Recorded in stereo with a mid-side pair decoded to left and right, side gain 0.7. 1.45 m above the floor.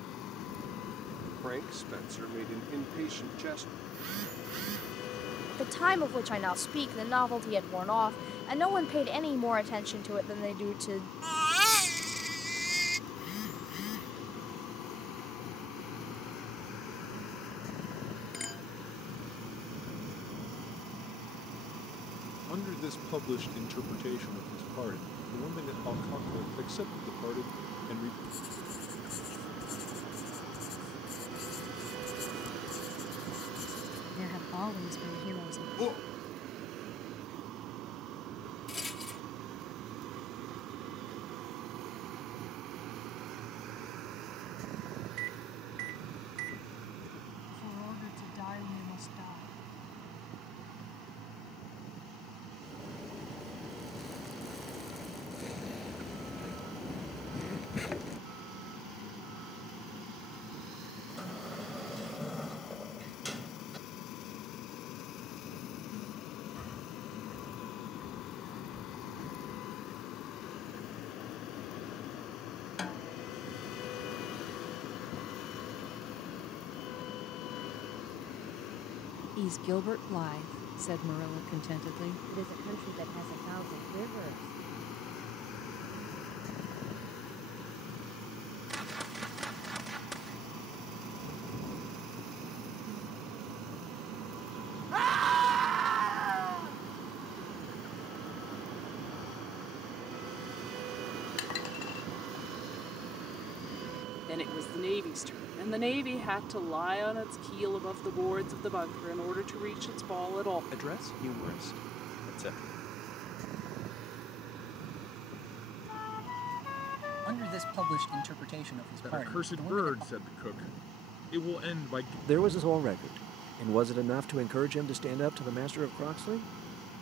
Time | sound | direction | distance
1.4 | a man speaking | 10° right | ?
3.9 | a phone buzzing | 60° right | ?
5.5 | a woman speaking | 20° left | ?
11.2 | a baby crying | straight ahead | ?
13.1 | a phone buzzing | 45° left | ?
18.3 | a clink | 15° left | ?
22.5 | a man speaking | 35° left | ?
28.2 | writing | 50° left | ?
34.1 | a woman speaking | 20° left | ?
35.8 | a shout | 55° left | ?
38.7 | a rattle | 20° left | ?
45.2 | a microwave | 60° right | ?
47.5 | a woman speaking | 55° left | ?
52.6 | a zipper | 15° left | ?
61.1 | a sliding door | straight ahead | ?
66.6 | breathing | 5° left | ?
72.8 | a snare drum | 25° left | ?
79.4 | a woman speaking | 60° left | ?
82.3 | a woman speaking | 55° right | ?
88.7 | a whoosh | 10° right | ?
94.9 | a scream | 35° right | ?
101.4 | dishes clattering | 70° left | ?
104.3 | a woman speaking | straight ahead | ?
110.7 | a woman speaking | 35° left | ?
115.9 | a flute | 35° left | ?
117.2 | a man speaking | 45° right | ?
119.0 | a man speaking | 25° left | ?
122.3 | a man speaking | 50° right | ?